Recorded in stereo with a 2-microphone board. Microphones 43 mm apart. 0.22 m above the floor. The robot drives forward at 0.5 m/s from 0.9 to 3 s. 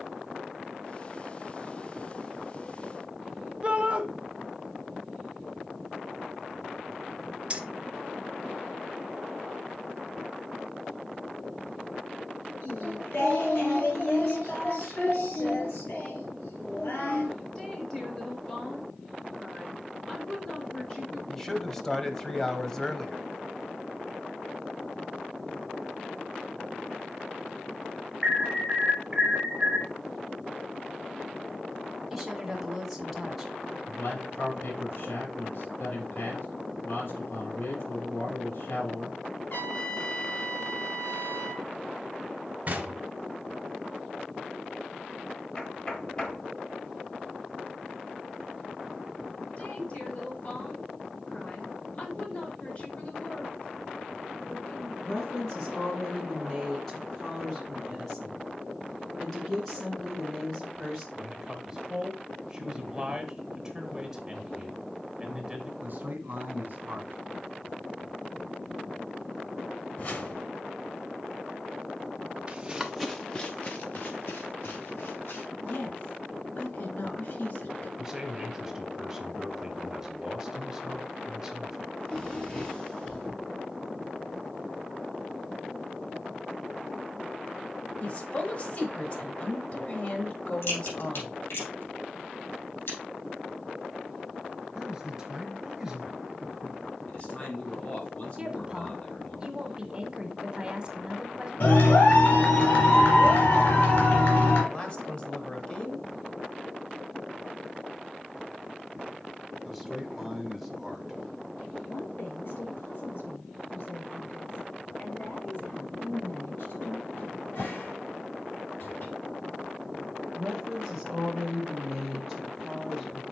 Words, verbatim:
Bay Area's best races, baby. Dang, dear little fawn. I would not hurt you. You should have started three hours earlier. You should have got the loathsome touch. The black tar paper shack was scudding past, launched upon a ridge where the water was shallower. Reference has already been made to the college in Edison, and to give simply the names of persons. When the cup was full, she was obliged to turn away to Endgame, and the deadly... The straight line is harsh. Yes, I could not refuse it. Does any interested person go think he has lost himself in something? He's full of secrets and underhand goings-on. Where's the time laser? He cried. It is time we were off once Here, more, Papa. Bob Larimore. You won't be angry if I ask another question? Last comes the lover of game. The straight line is art. One thing still puzzles me, Mister Apprentice, and that is how you managed to do all. Reference has already been made to the college in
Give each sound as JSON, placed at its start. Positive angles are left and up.
{"t": 3.6, "sound": "a shout", "side_deg": -30, "distance_m": 1.2}
{"t": 7.5, "sound": "keys jangling", "side_deg": -30, "distance_m": 0.9}
{"t": 12.6, "sound": "singing", "side_deg": 60, "distance_m": 3.5}
{"t": 17.6, "sound": "a woman speaking", "side_deg": 20, "distance_m": 3.0}
{"t": 21.3, "sound": "a man speaking", "side_deg": 15, "distance_m": 0.9}
{"t": 28.2, "sound": "an alarm", "side_deg": -20, "distance_m": 2.0}
{"t": 32.1, "sound": "a woman speaking", "side_deg": 0, "distance_m": 1.9}
{"t": 33.9, "sound": "a man speaking", "side_deg": 75, "distance_m": 4.0}
{"t": 39.5, "sound": "a trumpet", "side_deg": 70, "distance_m": 4.5}
{"t": 42.7, "sound": "knocking", "side_deg": -35, "distance_m": 1.9}
{"t": 45.6, "sound": "knocking", "side_deg": 30, "distance_m": 1.4}
{"t": 49.6, "sound": "a woman speaking", "side_deg": 35, "distance_m": 1.9}
{"t": 55.0, "sound": "a woman speaking", "side_deg": 10, "distance_m": 2.0}
{"t": 61.2, "sound": "a man speaking", "side_deg": -15, "distance_m": 1.7}
{"t": 65.8, "sound": "a man speaking", "side_deg": -50, "distance_m": 2.0}
{"t": 70.0, "sound": "a whoosh", "side_deg": 50, "distance_m": 1.4}
{"t": 72.5, "sound": "running footsteps", "side_deg": -25, "distance_m": 0.9}
{"t": 75.6, "sound": "a woman speaking", "side_deg": 60, "distance_m": 2.5}
{"t": 78.0, "sound": "a man speaking", "side_deg": -15, "distance_m": 1.0}
{"t": 82.0, "sound": "a drawer", "side_deg": 20, "distance_m": 1.9}
{"t": 88.0, "sound": "a woman speaking", "side_deg": 40, "distance_m": 1.7}
{"t": 90.6, "sound": "a crack", "side_deg": 80, "distance_m": 4.0}
{"t": 94.8, "sound": "a man speaking", "side_deg": -15, "distance_m": 1.4}
{"t": 97.1, "sound": "a man speaking", "side_deg": 40, "distance_m": 2.5}
{"t": 98.4, "sound": "a woman speaking", "side_deg": -20, "distance_m": 1.3}
{"t": 101.6, "sound": "a clap", "side_deg": 60, "distance_m": 2.5}
{"t": 104.7, "sound": "a man speaking", "side_deg": 30, "distance_m": 1.6}
{"t": 109.6, "sound": "a man speaking", "side_deg": 5, "distance_m": 1.5}
{"t": 111.8, "sound": "a woman speaking", "side_deg": 70, "distance_m": 3.5}
{"t": 117.2, "sound": "a cupboard door", "side_deg": 75, "distance_m": 5.0}
{"t": 120.3, "sound": "a woman speaking", "side_deg": 0, "distance_m": 1.8}